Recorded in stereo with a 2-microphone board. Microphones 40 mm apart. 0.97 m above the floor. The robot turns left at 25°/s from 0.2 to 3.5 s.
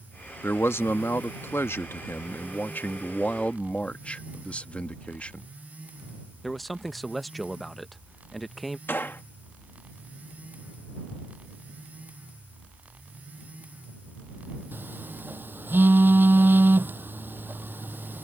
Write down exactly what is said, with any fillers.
There was an amount of pleasure to him in watching the wild march of this vindication. There was something celestial about it, and it came...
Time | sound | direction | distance
0.4 | a man speaking | 105° left | ?
6.4 | a man speaking | centre (ahead or behind) | ?
8.9 | a gunshot | 55° left (ahead or behind) | ?
14.7 | a phone buzzing | 50° right (ahead or behind) | ?